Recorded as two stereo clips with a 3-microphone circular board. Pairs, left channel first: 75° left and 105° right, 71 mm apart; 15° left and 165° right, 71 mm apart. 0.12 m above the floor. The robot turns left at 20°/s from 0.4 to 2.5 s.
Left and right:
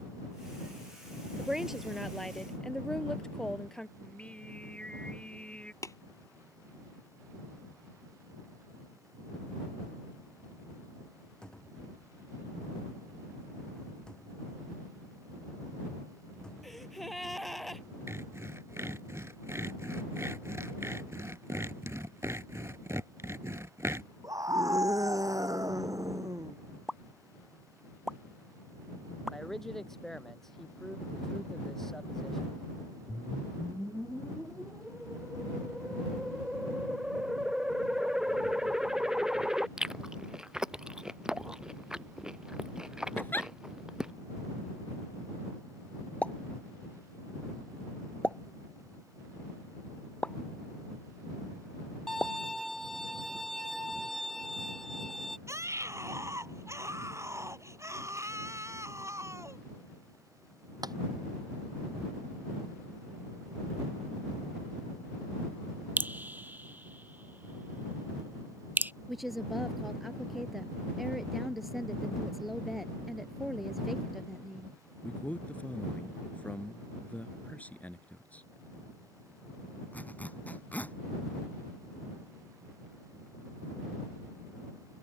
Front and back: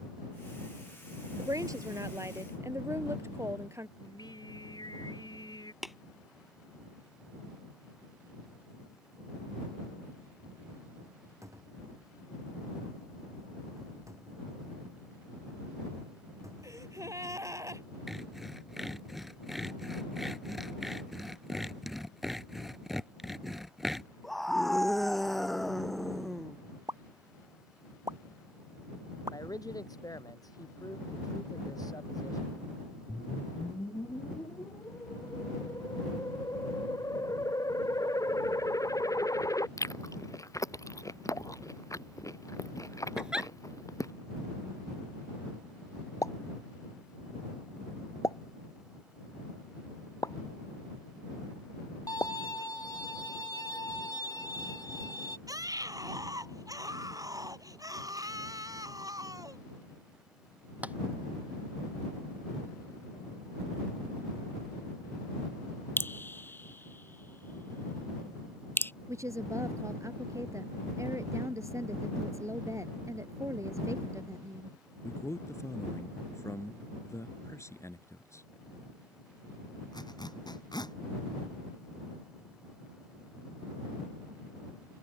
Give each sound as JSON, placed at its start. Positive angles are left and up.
{"t": 1.4, "sound": "a woman speaking", "azimuth_deg": 175}
{"t": 4.0, "sound": "singing", "azimuth_deg": 0}
{"t": 5.8, "sound": "tapping", "azimuth_deg": 105}
{"t": 11.4, "sound": "a cupboard door", "azimuth_deg": 150}
{"t": 16.6, "sound": "a gasp", "azimuth_deg": 165}
{"t": 18.1, "sound": "sawing", "azimuth_deg": -80}
{"t": 24.2, "sound": "a scream", "azimuth_deg": -75}
{"t": 26.9, "sound": "a pop", "azimuth_deg": 165}
{"t": 29.3, "sound": "a man speaking", "azimuth_deg": -10}
{"t": 33.1, "sound": "a whoosh", "azimuth_deg": -25}
{"t": 39.8, "sound": "chewing", "azimuth_deg": -25}
{"t": 43.2, "sound": "a giggle", "azimuth_deg": 120}
{"t": 46.2, "sound": "a pop", "azimuth_deg": 10}
{"t": 52.1, "sound": "a violin", "azimuth_deg": -10}
{"t": 55.5, "sound": "a scream", "azimuth_deg": -145}
{"t": 60.8, "sound": "tapping", "azimuth_deg": -95}
{"t": 66.0, "sound": "dripping", "azimuth_deg": -45}
{"t": 69.1, "sound": "a woman speaking", "azimuth_deg": 165}
{"t": 75.0, "sound": "a man speaking", "azimuth_deg": 15}
{"t": 79.9, "sound": "a zipper", "azimuth_deg": 10}